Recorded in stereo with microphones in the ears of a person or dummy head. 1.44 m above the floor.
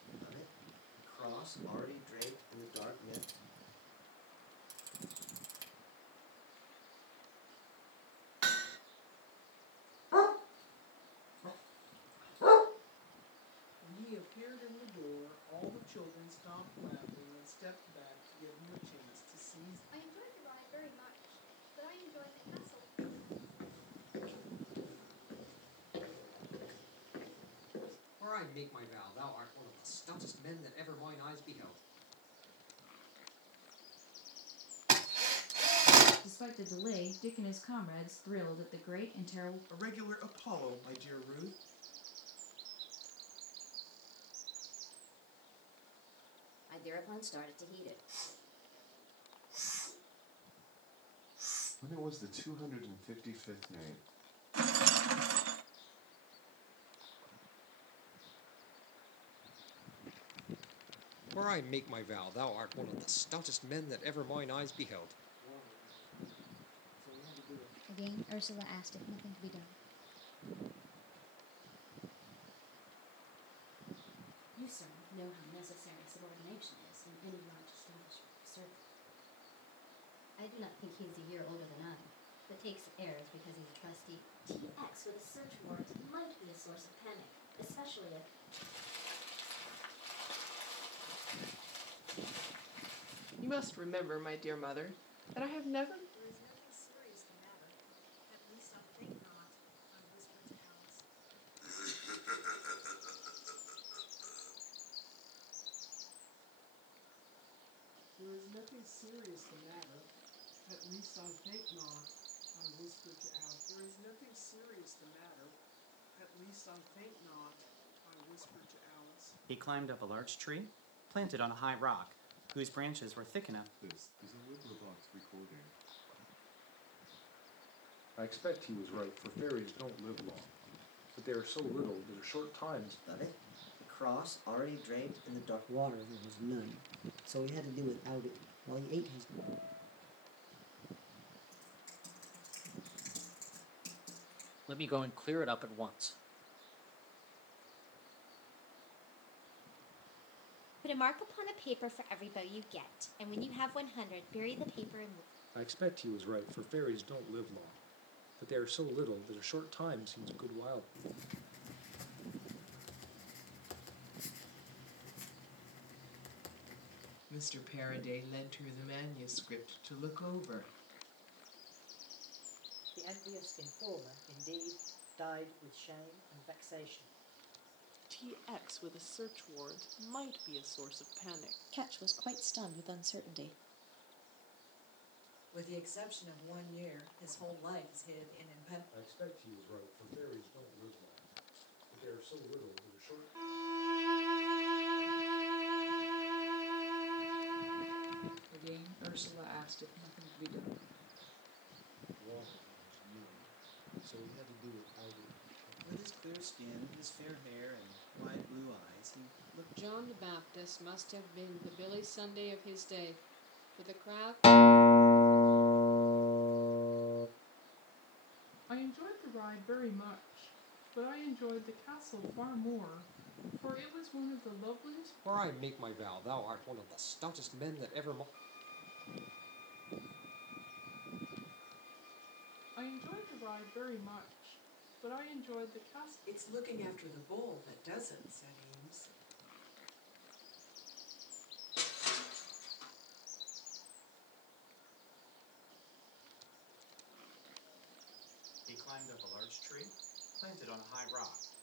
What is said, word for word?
Got it? Cross already draped in the dark mist. When he appeared in the door, all the children stopped laughing and stepped back to give him a chance to seize. I enjoyed the ride very much, but I enjoyed the castle. Where I make my vow, thou art one of the stoutest men that ever mine eyes beheld. Despite the delay, Dick and his comrades thrilled at the great and terrible... A regular Apollo, my dear Ruth. I thereupon started to heat it. When it was the two hundred fifty-fifth night. Where I make my vow, thou art one of the stoutest men that ever mine eyes beheld. Again, Ursula asked if nothing could be done. You, sir, know how necessary subordination is in any large establishment of service. I do not think he's a year older than I, but takes airs because he's a trustee. T X with a search warrant might be a source of panic, especially if... You must remember, my dear mother, that I have never... There is nothing serious the matter. At least I think not, I whispered to Alice. There is nothing serious the matter. At least I think not, I whispered to Alice. There is nothing serious the matter. At least I think not, I whispered to Alice. He climbed up a large tree, planted on a high rock, whose branches were thick enough. This is a LibriVox recording. I expect he was right, for fairies don't live long. But they are so little that a short time is... Got it? The cross already draped in the dark water, there was none. So he had to do without it, while he ate his... Let me go and clear it up at once. Put a mark upon a paper for every bow you get, and when you have one hundred, bury the paper in... I expect he was right, for fairies don't live long. But they are so little that a short time seems a good while. Mister Paraday lent her the manuscript to look over. The envious informer, indeed, died with shame and vexation. T X with a search warrant might be a source of panic. Ketch was quite stunned with uncertainty. With the exception of one year, his whole life is hid in impen... I expect he was right, for fairies don't live long. But they are so little that a short... Again, Ursula asked if nothing could be done. So he had to do it out of... With his clear skin, his fair hair, and wide blue eyes, he looked... John the Baptist must have been the Billy Sunday of his day, for the crowd... I enjoyed the ride very much, but I enjoyed the castle far more, for it was one of the loveliest... Where I make my vow, thou art one of the stoutest men that ever... Mo I enjoyed the ride very much, but I enjoyed the castle... It's looking after the bull that doesn't, said Eames. He climbed up a large tree, planted on a high rock,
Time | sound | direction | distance
0.2 | a man speaking | 85° left | 5.5 m
2.2 | a camera shutter | 25° right (ahead or behind) | 1.7 m
8.4 | hammering | 65° right (ahead or behind) | 1.7 m
10.1 | a dog barking | 65° left (ahead or behind) | 4.5 m
13.8 | a woman speaking | 60° left (ahead or behind) | 5 m
19.9 | a woman speaking | 45° left (ahead or behind) | 5 m
23.0 | footsteps | 70° left (ahead or behind) | 5 m
28.2 | a man speaking | 55° left (ahead or behind) | 4.5 m
34.9 | a drill | 45° right (ahead or behind) | 2.5 m
36.2 | a woman speaking | 85° left | 1.7 m
39.7 | a man speaking | 75° left (ahead or behind) | 3 m
46.7 | a woman speaking | 50° left (ahead or behind) | 2.5 m
48.1 | a whoosh | 20° right (ahead or behind) | 3.5 m
51.8 | a man speaking | centre (ahead or behind) | 2.0 m
54.5 | a rattle | 80° right | 0.6 m
61.4 | a man speaking | 50° left (ahead or behind) | 0.6 m
65.4 | a man speaking | 65° left (ahead or behind) | 7.5 m
67.9 | a woman speaking | 30° left (ahead or behind) | 0.8 m
74.6 | a woman speaking | 45° left (ahead or behind) | 3 m
80.4 | a woman speaking | 65° left (ahead or behind) | 4.5 m
84.5 | a woman speaking | 85° left | 4 m
88.5 | crumpling | 30° left (ahead or behind) | 2.5 m
93.4 | a woman speaking | centre (ahead or behind) | 2.0 m
96.1 | a woman speaking | 70° left (ahead or behind) | 8.5 m
101.6 | laughter | 85° left | 5 m
108.2 | a woman speaking | 40° right (ahead or behind) | 2.5 m
113.7 | a woman speaking | 55° left (ahead or behind) | 3 m
119.5 | a man speaking | 80° right | 1.0 m
123.8 | a man speaking | 55° right (ahead or behind) | 2 m
128.2 | a man speaking | 15° left (ahead or behind) | 2 m
133.1 | a man speaking | 85° left | 3 m
135.7 | a man speaking | 45° right (ahead or behind) | 1.1 m
139.3 | a piano | 55° left (ahead or behind) | 6.5 m
141.5 | typing on a keyboard | 15° left (ahead or behind) | 3.5 m
144.7 | a man speaking | 5° right (ahead or behind) | 0.6 m
150.8 | a woman speaking | 30° left (ahead or behind) | 1.0 m
155.6 | a man speaking | 70° right (ahead or behind) | 0.9 m
160.9 | writing | 40° left (ahead or behind) | 0.9 m
167.3 | a woman speaking | 60° left (ahead or behind) | 2.5 m
173.0 | a man speaking | 25° right (ahead or behind) | 2.5 m
178.1 | a woman speaking | centre (ahead or behind) | 1.1 m
181.7 | a woman speaking | 25° right (ahead or behind) | 1.1 m
185.5 | a woman speaking | 50° left (ahead or behind) | 6.5 m
188.9 | a man speaking | 90° left | 5.5 m
193.3 | a violin | 20° right (ahead or behind) | 0.7 m
198.5 | a woman speaking | 35° right (ahead or behind) | 1.8 m
202.2 | a man speaking | 45° right (ahead or behind) | 1.8 m
205.8 | a man speaking | 80° right | 1.3 m
209.8 | a woman speaking | 35° right (ahead or behind) | 1.3 m
214.4 | a guitar | 25° left (ahead or behind) | 0.8 m
218.7 | a woman speaking | 80° left | 1.7 m
225.2 | a man speaking | 35° right (ahead or behind) | 1.0 m
228.3 | a violin | 80° left | 7 m
232.8 | a woman speaking | 20° left (ahead or behind) | 2.5 m
236.3 | a woman speaking | 65° left (ahead or behind) | 7 m
241.8 | crushing | 70° left (ahead or behind) | 2.0 m
248.7 | a man speaking | 70° left (ahead or behind) | 5.5 m